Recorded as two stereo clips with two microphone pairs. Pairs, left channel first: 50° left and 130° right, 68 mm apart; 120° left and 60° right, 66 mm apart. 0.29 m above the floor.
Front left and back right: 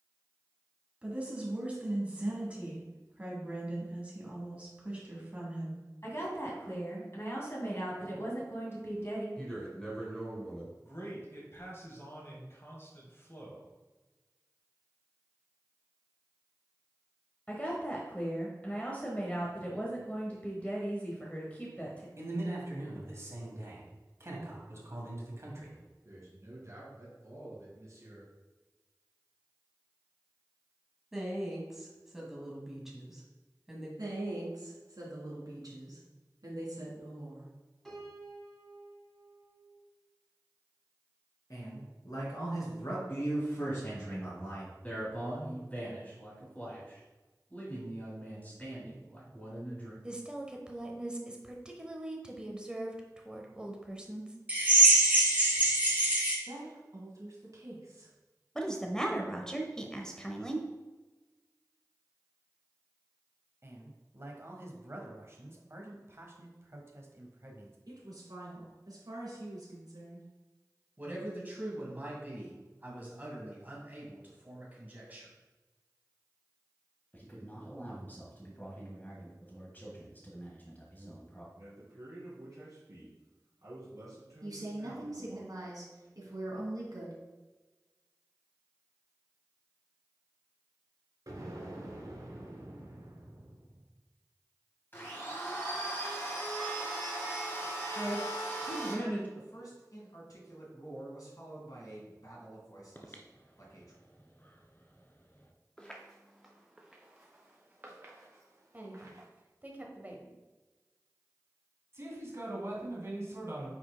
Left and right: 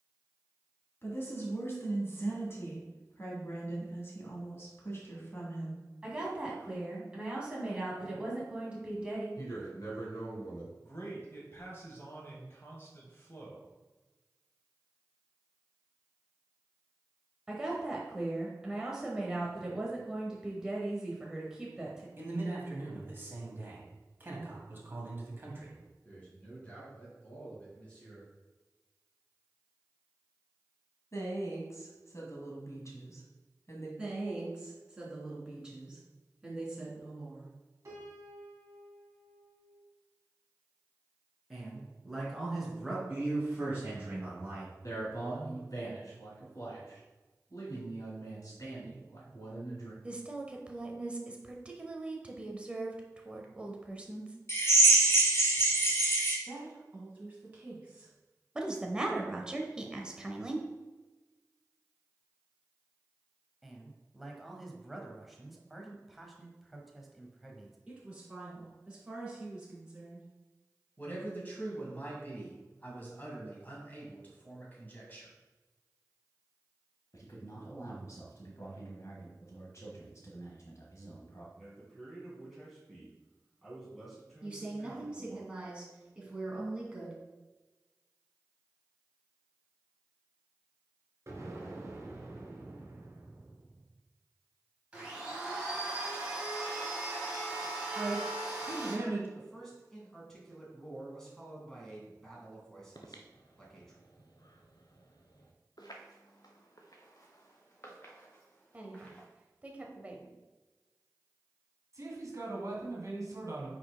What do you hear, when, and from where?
1.0 s a woman speaking: 165° left, 2 m
6.0 s a woman speaking: 10° left, 2.5 m
9.4 s a man speaking: 135° left, 2 m
10.8 s a man speaking: 80° left, 1.4 m
17.5 s a woman speaking: 5° left, 1.1 m
22.2 s a man speaking: 105° right, 2 m
26.1 s a man speaking: 175° right, 2.5 m
31.1 s a woman speaking: 150° left, 1.7 m
34.0 s a woman speaking: 140° right, 3 m
37.9 s a piano: 30° right, 2 m
41.5 s a man speaking: 25° left, 3 m
43.1 s a man speaking: 5° left, 3 m
44.8 s a man speaking: 115° left, 1.8 m
50.0 s a woman speaking: 85° right, 0.9 m
54.5 s a drill: 165° left, 1.8 m
56.5 s a woman speaking: 120° right, 1.7 m
58.5 s a woman speaking: 15° right, 0.9 m
63.6 s a man speaking: 150° right, 1.3 m
67.9 s a woman speaking: 135° right, 3 m
71.0 s a man speaking: 175° left, 2.5 m
77.1 s a man speaking: 105° left, 1.3 m
81.6 s a man speaking: 150° right, 2.5 m
84.4 s a woman speaking: 135° right, 2.5 m
91.3 s an explosion: 105° right, 2 m
94.9 s a blender: 5° left, 2.5 m
98.0 s a woman speaking: 10° right, 2 m
99.4 s a man speaking: 35° left, 2.5 m
103.0 s breathing: 110° left, 0.8 m
105.8 s footsteps: 130° left, 1.7 m; by 109.3 s 170° right, 2.5 m
108.7 s a woman speaking: 100° right, 1.1 m
111.9 s a man speaking: 90° right, 2 m